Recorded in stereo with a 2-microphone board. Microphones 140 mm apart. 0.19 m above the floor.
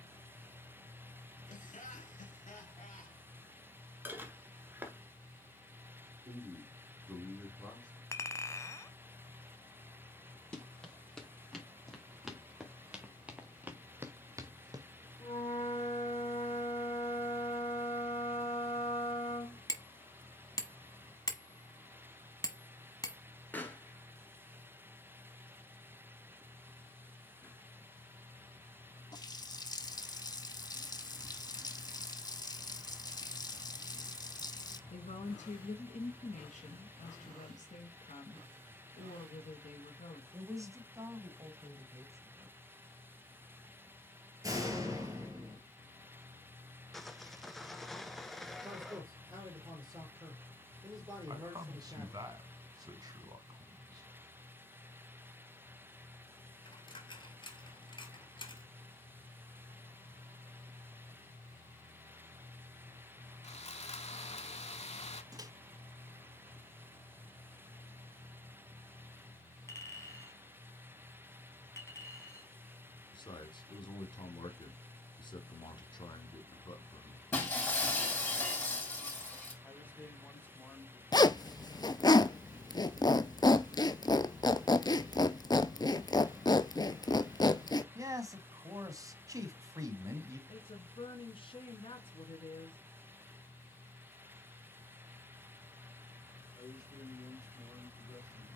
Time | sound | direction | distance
1.5 | laughter | 60° left (ahead or behind) | 4 m
4.0 | dishes clattering | 15° right (ahead or behind) | 1.5 m
6.2 | a man speaking | 10° left (ahead or behind) | 3 m
8.1 | a clink | 20° left (ahead or behind) | 0.7 m
10.5 | running footsteps | 5° left (ahead or behind) | 3.5 m
15.2 | a flute | 50° left (ahead or behind) | 4.5 m
19.7 | hammering | 25° left (ahead or behind) | 1.2 m
23.5 | a pop | 10° left (ahead or behind) | 2.5 m
29.1 | a running tap | 25° left (ahead or behind) | 0.7 m
34.9 | a woman speaking | 55° left (ahead or behind) | 2.5 m
40.3 | a woman speaking | 20° right (ahead or behind) | 1.4 m
44.4 | a door slam | 25° right (ahead or behind) | 2.5 m
46.9 | sawing | centre (ahead or behind) | 0.7 m
48.6 | a man speaking | 25° right (ahead or behind) | 4 m
51.3 | a man speaking | 30° right (ahead or behind) | 1.4 m
56.6 | a dropped coin | 35° left (ahead or behind) | 1.5 m
63.4 | sawing | 45° left (ahead or behind) | 1.0 m
65.3 | a microwave | 25° right (ahead or behind) | 0.9 m
69.7 | a clink | 20° left (ahead or behind) | 3 m
73.1 | a man speaking | 30° left (ahead or behind) | 1.7 m
77.3 | breaking glass | 10° left (ahead or behind) | 4.5 m
79.6 | a man speaking | 10° left (ahead or behind) | 1.4 m
81.1 | a zipper | 30° left (ahead or behind) | 0.6 m
88.0 | a man speaking | 25° right (ahead or behind) | 1.1 m
90.5 | a woman speaking | 35° left (ahead or behind) | 2 m
96.5 | a man speaking | 25° left (ahead or behind) | 2 m